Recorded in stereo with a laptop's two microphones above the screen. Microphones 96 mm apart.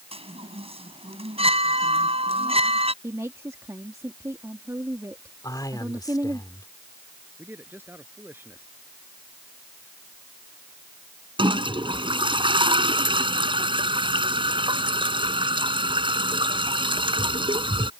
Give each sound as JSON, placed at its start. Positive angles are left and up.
{"t": 0.1, "sound": "a chime", "side_deg": -90}
{"t": 3.0, "sound": "a woman speaking", "side_deg": -30}
{"t": 5.4, "sound": "a man speaking", "side_deg": 40}
{"t": 7.4, "sound": "a man speaking", "side_deg": -25}
{"t": 11.4, "sound": "a toilet flushing", "side_deg": -55}